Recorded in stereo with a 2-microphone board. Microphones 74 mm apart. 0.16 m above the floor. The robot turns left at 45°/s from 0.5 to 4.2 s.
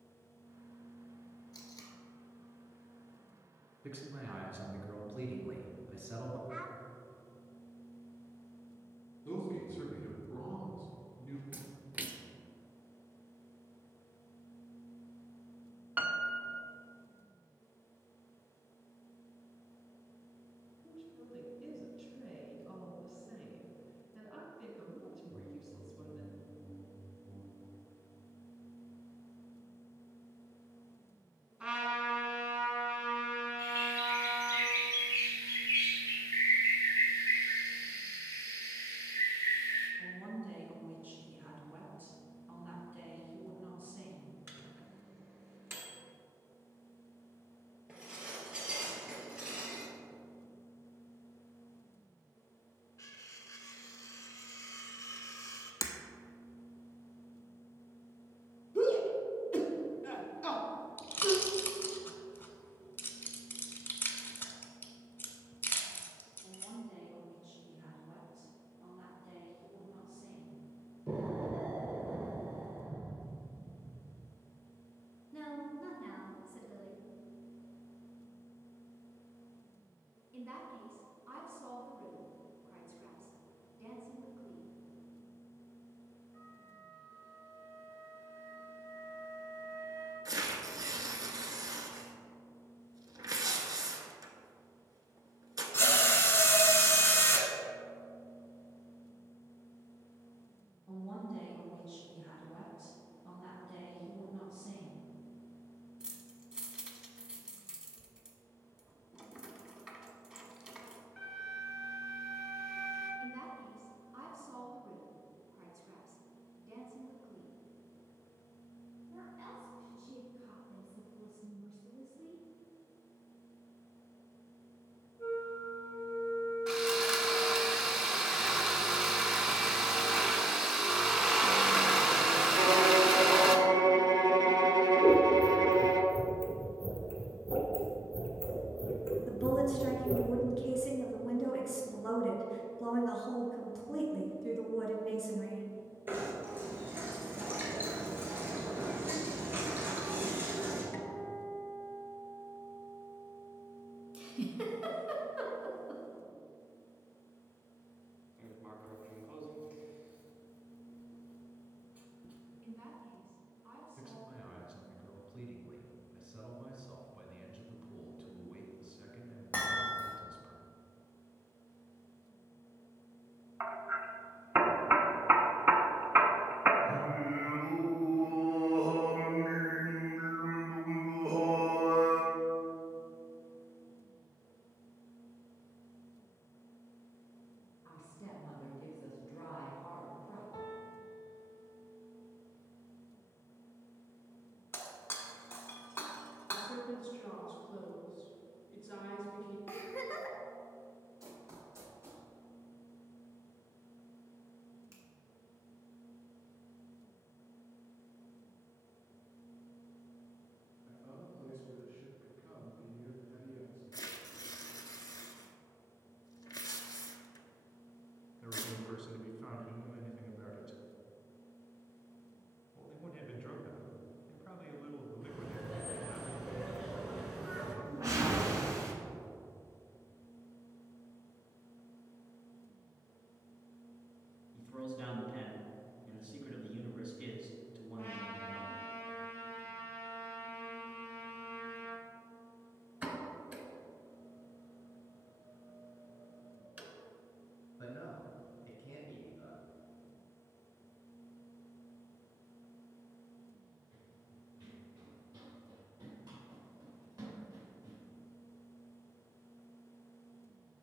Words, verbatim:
Fixing my eyes on the girl pleadingly, I settled on. Those gates are made of bronze. New. Horse building is a trade all the same, and I think a much more useless one than. In that case, I've solved the riddle, cried Scraps, dancing with glee. On one day on which he had wept, on that day he would not sing. Striking the wooden casing of the window exploded, blowing a hole completely through the wood and masonry. In that case, I fixed my eyes on the girl pleadingly. I settled myself by the edge of the pool to await the second and final spur. Our stepmother gives us dry, hard fright. The serpent's jaws closed. Its eyes became. I found a place where the ship could come and be near the heavy ice. There was no person to be found who knew anything about it. Well, they wouldn't have been drunk enough. They probably a little liquid. He throws down the pen, and the secret of the universe is to one man alone. But no, it can't be Eva.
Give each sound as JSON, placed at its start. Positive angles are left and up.
{"t": 1.5, "sound": "tape being pulled", "side_deg": 65, "distance_m": 1.3}
{"t": 3.8, "sound": "a man speaking", "side_deg": -35, "distance_m": 1.4}
{"t": 6.5, "sound": "a child speaking", "side_deg": -10, "distance_m": 0.8}
{"t": 9.2, "sound": "a man speaking", "side_deg": 25, "distance_m": 2.5}
{"t": 11.5, "sound": "a splash", "side_deg": -25, "distance_m": 0.6}
{"t": 16.0, "sound": "a piano", "side_deg": -25, "distance_m": 0.6}
{"t": 20.8, "sound": "a woman speaking", "side_deg": -10, "distance_m": 1.2}
{"t": 25.3, "sound": "a whoosh", "side_deg": -70, "distance_m": 1.6}
{"t": 31.6, "sound": "a trumpet", "side_deg": -20, "distance_m": 1.7}
{"t": 33.6, "sound": "a bird", "side_deg": 50, "distance_m": 1.9}
{"t": 40.0, "sound": "a woman speaking", "side_deg": -25, "distance_m": 2.0}
{"t": 44.5, "sound": "a microwave", "side_deg": -40, "distance_m": 1.5}
{"t": 47.9, "sound": "dishes clattering", "side_deg": -15, "distance_m": 2.5}
{"t": 53.0, "sound": "cutlery clinking", "side_deg": 50, "distance_m": 0.9}
{"t": 55.8, "sound": "breaking glass", "side_deg": 55, "distance_m": 0.7}
{"t": 58.8, "sound": "a shout", "side_deg": 20, "distance_m": 1.1}
{"t": 61.0, "sound": "a pop", "side_deg": 30, "distance_m": 0.8}
{"t": 66.4, "sound": "a woman speaking", "side_deg": -60, "distance_m": 2.0}
{"t": 71.1, "sound": "an explosion", "side_deg": -30, "distance_m": 0.8}
{"t": 75.3, "sound": "a woman speaking", "side_deg": 10, "distance_m": 2.0}
{"t": 80.3, "sound": "a woman speaking", "side_deg": -35, "distance_m": 1.8}
{"t": 86.3, "sound": "a flute", "side_deg": 35, "distance_m": 2.5}
{"t": 90.2, "sound": "tearing paper", "side_deg": -60, "distance_m": 0.9}
{"t": 95.7, "sound": "a drill", "side_deg": 35, "distance_m": 1.0}
{"t": 100.9, "sound": "a woman speaking", "side_deg": 10, "distance_m": 2.0}
{"t": 106.0, "sound": "keys jangling", "side_deg": -10, "distance_m": 0.9}
{"t": 111.2, "sound": "a flute", "side_deg": 10, "distance_m": 1.6}
{"t": 113.2, "sound": "a woman speaking", "side_deg": -50, "distance_m": 1.4}
{"t": 119.1, "sound": "a woman speaking", "side_deg": -60, "distance_m": 2.5}
{"t": 125.2, "sound": "a flute", "side_deg": 35, "distance_m": 0.8}
{"t": 126.7, "sound": "sawing", "side_deg": -10, "distance_m": 0.6}
{"t": 132.6, "sound": "a violin", "side_deg": -70, "distance_m": 0.7}
{"t": 135.0, "sound": "scissors", "side_deg": 35, "distance_m": 1.4}
{"t": 139.3, "sound": "a woman speaking", "side_deg": 5, "distance_m": 2.0}
{"t": 146.1, "sound": "knocking", "side_deg": -30, "distance_m": 1.8}
{"t": 150.9, "sound": "a guitar", "side_deg": 40, "distance_m": 0.8}
{"t": 154.1, "sound": "a giggle", "side_deg": -15, "distance_m": 1.4}
{"t": 158.4, "sound": "writing", "side_deg": -25, "distance_m": 0.9}
{"t": 162.6, "sound": "a woman speaking", "side_deg": -30, "distance_m": 1.5}
{"t": 164.0, "sound": "a man speaking", "side_deg": -15, "distance_m": 1.3}
{"t": 169.5, "sound": "a chime", "side_deg": 25, "distance_m": 1.9}
{"t": 173.6, "sound": "hammering", "side_deg": -35, "distance_m": 0.7}
{"t": 176.8, "sound": "singing", "side_deg": -55, "distance_m": 1.7}
{"t": 187.8, "sound": "a woman speaking", "side_deg": 45, "distance_m": 1.6}
{"t": 190.5, "sound": "a piano", "side_deg": 75, "distance_m": 1.0}
{"t": 194.7, "sound": "breaking glass", "side_deg": 30, "distance_m": 0.9}
{"t": 196.5, "sound": "a woman speaking", "side_deg": 15, "distance_m": 2.0}
{"t": 199.7, "sound": "a giggle", "side_deg": 30, "distance_m": 0.9}
{"t": 201.2, "sound": "running footsteps", "side_deg": -55, "distance_m": 2.5}
{"t": 204.9, "sound": "a finger snap", "side_deg": -45, "distance_m": 1.7}
{"t": 210.9, "sound": "a man speaking", "side_deg": -35, "distance_m": 1.5}
{"t": 213.9, "sound": "tearing paper", "side_deg": 65, "distance_m": 0.6}
{"t": 218.4, "sound": "a man speaking", "side_deg": -5, "distance_m": 1.1}
{"t": 222.8, "sound": "a man speaking", "side_deg": 15, "distance_m": 1.1}
{"t": 225.2, "sound": "laughter", "side_deg": -5, "distance_m": 2.0}
{"t": 227.8, "sound": "a whoosh", "side_deg": -50, "distance_m": 1.0}
{"t": 234.5, "sound": "a man speaking", "side_deg": -15, "distance_m": 1.5}
{"t": 238.0, "sound": "a trumpet", "side_deg": 30, "distance_m": 1.3}
{"t": 243.0, "sound": "a pop", "side_deg": -25, "distance_m": 1.2}
{"t": 247.8, "sound": "a man speaking", "side_deg": 45, "distance_m": 1.9}
{"t": 253.9, "sound": "running footsteps", "side_deg": -80, "distance_m": 2.0}